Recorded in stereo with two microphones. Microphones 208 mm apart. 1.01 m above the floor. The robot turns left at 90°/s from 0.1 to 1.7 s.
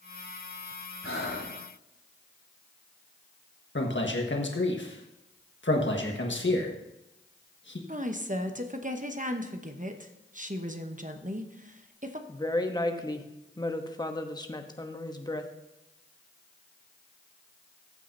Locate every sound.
1.0 s breathing: 95° left, 2 m; by 1.6 s 50° left, 2 m
3.8 s a man speaking: 65° left (ahead or behind), 1.4 m
7.9 s a woman speaking: 40° right (ahead or behind), 0.9 m
12.3 s a woman speaking: 20° left (ahead or behind), 1.0 m